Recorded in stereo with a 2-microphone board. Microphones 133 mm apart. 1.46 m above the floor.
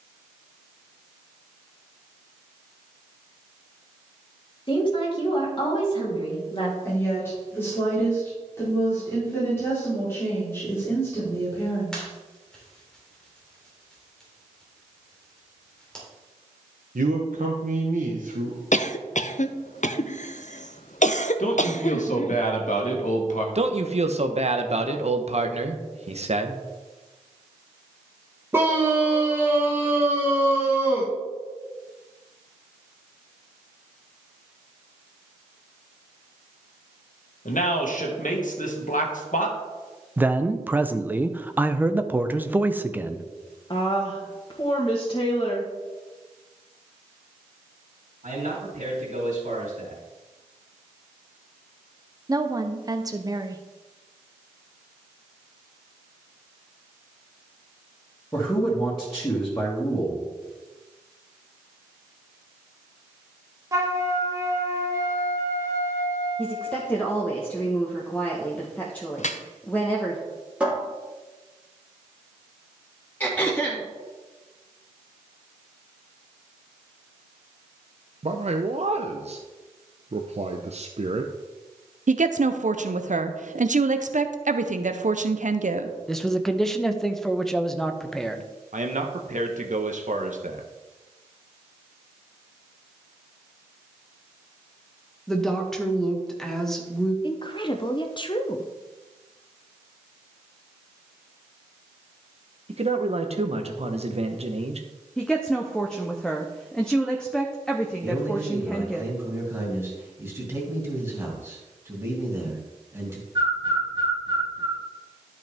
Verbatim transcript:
Seems like you are always hungry, Lef. And yet the slightest, the most infinitesimal change is instantly apparent. You accompany me through... Don't you feel so bad about it, old par- Don't you feel so bad about it, old partner, he said. Now, shipmates, this black spot. Then, presently, I heard the porter's voice again. Ah, poor Miss Taylor. I am not prepared to go as far as that. No one answered Mary. For who would want to choose by rule? He's expected always to remove her quietly but effectually, whenever... But I was, replied the spirit. He gets no fortune with her, and she will expect everything that fortune can give. This was a condition of things for which I was not prepared. I am not prepared to go as far as that. The doctor looked as rude. Incredible yet true. He cannot rely too much upon his advantage in age. He gets no fortune with her, and she will expect everything that fortune can give. The only thing I claim from your kindness is to take me to his house, to leave me there, and to...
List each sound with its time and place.
4.7 s a woman speaking: 45° left (ahead or behind), 3.5 m
6.8 s a woman speaking: 20° left (ahead or behind), 4 m
11.9 s a pop: 5° left (ahead or behind), 3 m
16.9 s a man speaking: 85° right, 1.1 m
18.7 s a cough: 70° left (ahead or behind), 0.7 m
21.4 s a man speaking: 75° left (ahead or behind), 1.8 m
23.6 s a man speaking: 55° right (ahead or behind), 1.0 m
28.5 s a scream: 15° right (ahead or behind), 1.6 m
37.5 s a man speaking: 85° left, 1.7 m
40.2 s a man speaking: 15° right (ahead or behind), 0.6 m
43.7 s a woman speaking: 35° left (ahead or behind), 1.5 m
48.2 s a man speaking: 70° right (ahead or behind), 3 m
52.3 s a woman speaking: 30° right (ahead or behind), 0.8 m
58.3 s a man speaking: 25° left (ahead or behind), 2 m
63.7 s a flute: 25° right (ahead or behind), 1.3 m
66.4 s a woman speaking: 10° left (ahead or behind), 1.1 m
69.2 s dripping: 65° left (ahead or behind), 0.6 m
70.6 s a cupboard door: 10° right (ahead or behind), 3.5 m
73.2 s throat clearing: 10° left (ahead or behind), 2 m
78.2 s a man speaking: 55° right (ahead or behind), 0.6 m
82.1 s a woman speaking: 70° right (ahead or behind), 0.7 m
86.1 s a man speaking: 5° left (ahead or behind), 0.7 m
88.7 s a man speaking: 70° right (ahead or behind), 1.2 m
95.3 s a woman speaking: 5° left (ahead or behind), 1.5 m
97.2 s a woman speaking: 40° left (ahead or behind), 0.7 m
102.7 s a man speaking: 50° right (ahead or behind), 1.0 m
105.2 s a woman speaking: 5° left (ahead or behind), 0.7 m
108.0 s a man speaking: 20° right (ahead or behind), 2.5 m
113.3 s a bird: 30° right (ahead or behind), 3.5 m